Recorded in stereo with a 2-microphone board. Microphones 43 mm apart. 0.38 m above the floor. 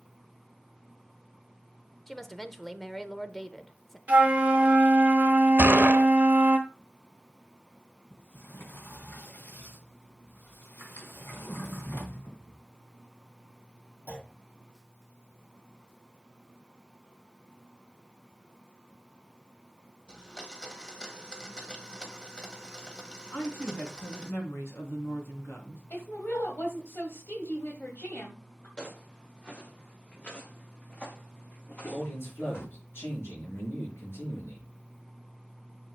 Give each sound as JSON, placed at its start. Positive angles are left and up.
{"t": 2.1, "sound": "a woman speaking", "side_deg": 5, "distance_m": 0.8}
{"t": 4.1, "sound": "a flute", "side_deg": -35, "distance_m": 1.4}
{"t": 5.6, "sound": "a gunshot", "side_deg": -55, "distance_m": 0.6}
{"t": 8.1, "sound": "a sliding door", "side_deg": 60, "distance_m": 3.0}
{"t": 14.1, "sound": "a clunk", "side_deg": 40, "distance_m": 4.0}
{"t": 20.1, "sound": "a blender", "side_deg": 15, "distance_m": 1.5}
{"t": 23.3, "sound": "a woman speaking", "side_deg": 70, "distance_m": 3.5}
{"t": 25.9, "sound": "a woman speaking", "side_deg": 60, "distance_m": 1.5}
{"t": 28.8, "sound": "footsteps", "side_deg": 25, "distance_m": 5.5}
{"t": 31.8, "sound": "a man speaking", "side_deg": 70, "distance_m": 5.5}